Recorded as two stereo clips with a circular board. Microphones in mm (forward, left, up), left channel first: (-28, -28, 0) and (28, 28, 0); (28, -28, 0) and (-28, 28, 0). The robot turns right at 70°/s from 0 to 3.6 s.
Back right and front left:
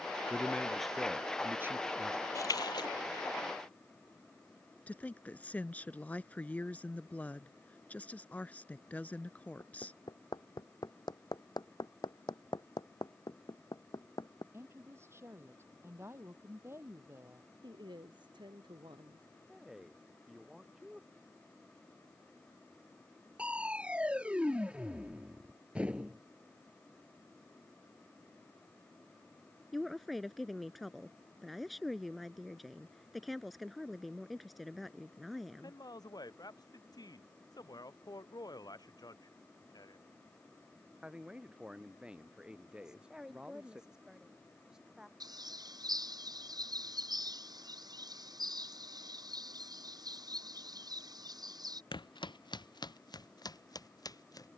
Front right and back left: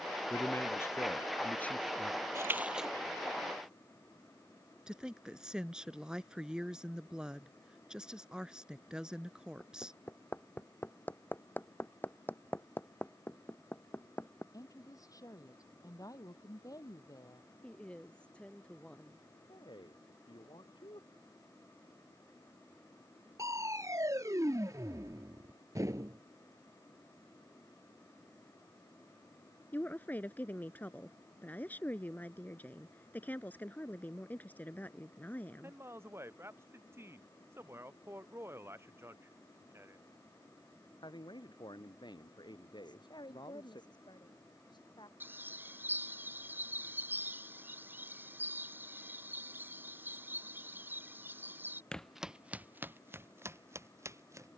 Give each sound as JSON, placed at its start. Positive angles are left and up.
{"t": 0.3, "sound": "a man speaking", "azimuth_deg": -85}
{"t": 2.4, "sound": "a splash", "azimuth_deg": -175}
{"t": 4.9, "sound": "a woman speaking", "azimuth_deg": -165}
{"t": 9.6, "sound": "hammering", "azimuth_deg": -110}
{"t": 14.5, "sound": "a woman speaking", "azimuth_deg": -10}
{"t": 17.6, "sound": "a woman speaking", "azimuth_deg": 30}
{"t": 19.4, "sound": "a man speaking", "azimuth_deg": -40}
{"t": 23.4, "sound": "crushing", "azimuth_deg": 115}
{"t": 29.7, "sound": "a woman speaking", "azimuth_deg": -45}
{"t": 35.6, "sound": "a man speaking", "azimuth_deg": -170}
{"t": 41.0, "sound": "a man speaking", "azimuth_deg": -35}
{"t": 42.8, "sound": "a woman speaking", "azimuth_deg": -35}
{"t": 45.2, "sound": "a bird", "azimuth_deg": 70}
{"t": 51.9, "sound": "footsteps", "azimuth_deg": -125}